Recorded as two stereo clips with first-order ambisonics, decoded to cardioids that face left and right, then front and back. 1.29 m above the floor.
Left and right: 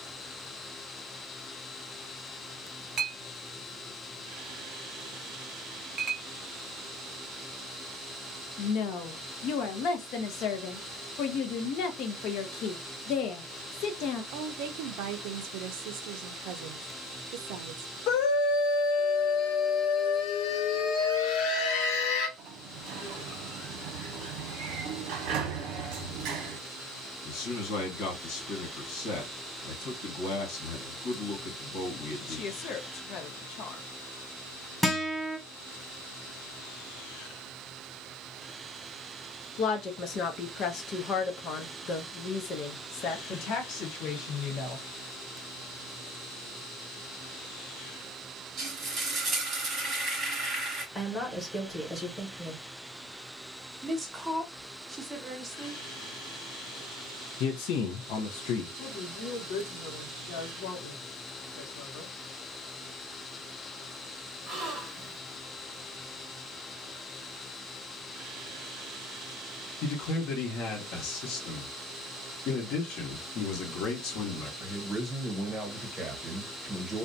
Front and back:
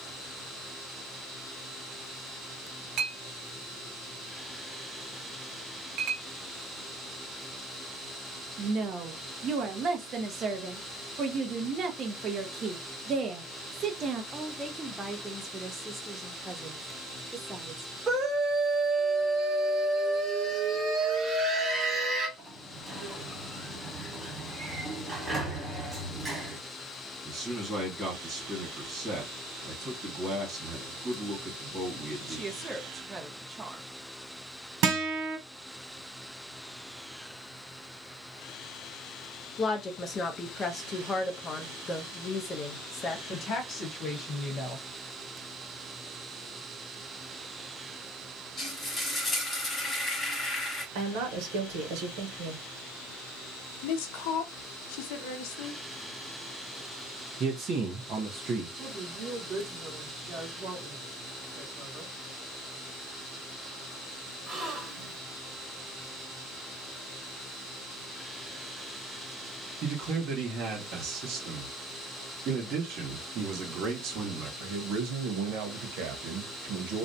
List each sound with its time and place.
3.0 s a clink: 140° right, 0.7 m
8.6 s a woman speaking: 120° left, 0.6 m
14.3 s a woman speaking: 100° right, 0.5 m
18.1 s a scream: 105° left, 1.1 m
22.4 s a sliding door: 105° right, 0.8 m
27.2 s a man speaking: 105° left, 1.5 m
32.3 s a woman speaking: 110° left, 0.6 m
34.8 s a guitar: 175° left, 1.5 m
39.6 s a woman speaking: 60° left, 0.6 m
43.3 s a woman speaking: 50° left, 1.0 m
48.6 s frying: 55° right, 1.2 m
51.0 s a woman speaking: 170° left, 1.1 m
53.8 s a woman speaking: 10° right, 0.6 m
57.4 s a man speaking: 120° left, 0.6 m
58.8 s a woman speaking: 120° left, 1.1 m
64.5 s a gasp: 125° right, 1.0 m
69.8 s a man speaking: 130° left, 1.0 m
74.6 s a man speaking: 170° right, 0.8 m